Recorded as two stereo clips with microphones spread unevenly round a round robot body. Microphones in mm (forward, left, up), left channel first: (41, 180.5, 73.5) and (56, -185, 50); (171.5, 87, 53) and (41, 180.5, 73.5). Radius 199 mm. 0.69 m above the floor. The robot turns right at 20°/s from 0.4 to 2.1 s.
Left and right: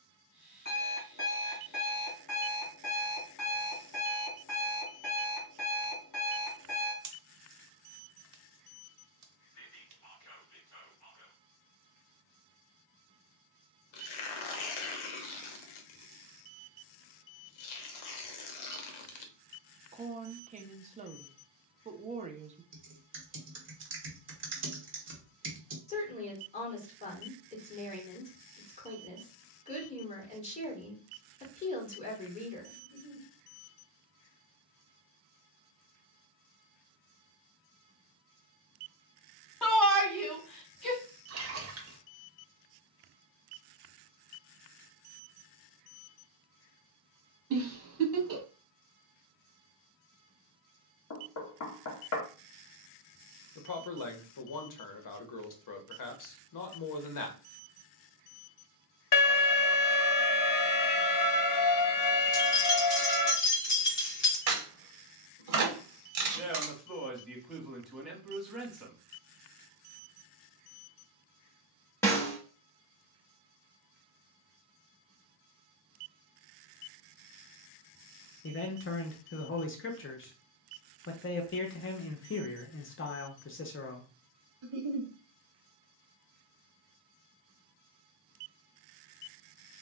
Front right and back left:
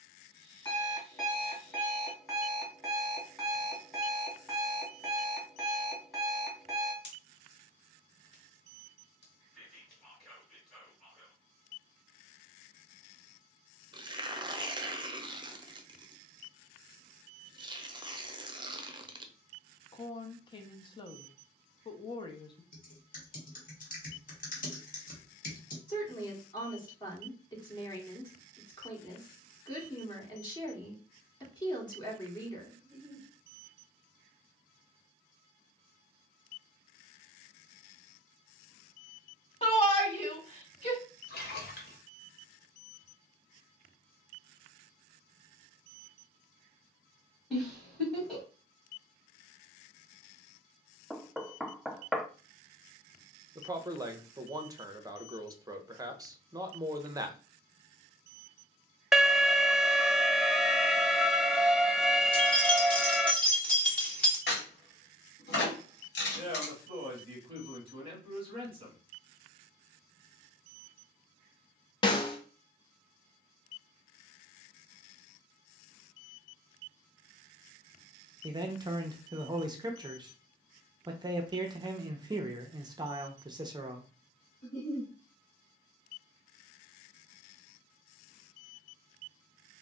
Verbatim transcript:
Corn came in slowly, but warriors... Certainly it's honest fun, its merriment, its quaintness, good humor, and charity appealed to every reader. Who are you? You... The proper length for one turn about a girl's throat, perhaps. Not more than that. There on the floor is the equivalent to an emperor's ransom. He then turned to the Holy Scriptures, but they appeared to him inferior in style to Cicero.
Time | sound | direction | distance
0.7 | an alarm clock | 25° left | 2 m
7.0 | a pop | 45° right | 0.9 m
9.5 | whispering | 45° left | 1.8 m
13.9 | tearing paper | 80° left | 0.6 m
19.9 | a woman speaking | 35° right | 0.5 m
22.7 | typing on a keyboard | 35° right | 1.0 m
25.9 | a woman speaking | 20° left | 1.8 m
32.8 | a giggle | 60° left | 1.6 m
39.6 | a shout | straight ahead | 1.8 m
41.3 | a splash | 35° right | 1.0 m
47.5 | a giggle | 115° right | 0.9 m
51.1 | knocking | 50° left | 0.6 m
53.5 | a man speaking | 70° left | 0.8 m
59.1 | an alarm | 55° left | 0.7 m
62.3 | keys jangling | 45° left | 2.5 m
64.5 | a crack | 45° right | 1.1 m
66.4 | a man speaking | 170° right | 1.1 m
72.0 | a snare drum | 20° left | 0.6 m
78.4 | a man speaking | 90° left | 0.6 m
84.6 | a giggle | 75° right | 0.9 m